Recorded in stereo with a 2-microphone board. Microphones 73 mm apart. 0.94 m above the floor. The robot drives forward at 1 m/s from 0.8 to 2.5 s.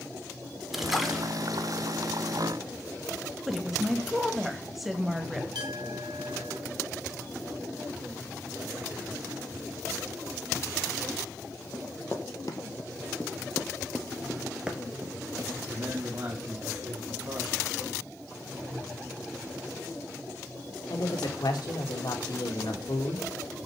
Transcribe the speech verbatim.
But it was my brother, said Margaret. I think it's a question of there not being enough food.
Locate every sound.
0.7 s a splash: centre (ahead or behind), 1.2 m
3.5 s a woman speaking: 5° right (ahead or behind), 1.4 m
5.5 s a clink: 80° right, 2.0 m
11.7 s running footsteps: 60° left (ahead or behind), 1.9 m; by 15.6 s 35° right (ahead or behind), 1.5 m
15.7 s a man speaking: 50° right (ahead or behind), 2 m
20.9 s a man speaking: 85° left, 1.9 m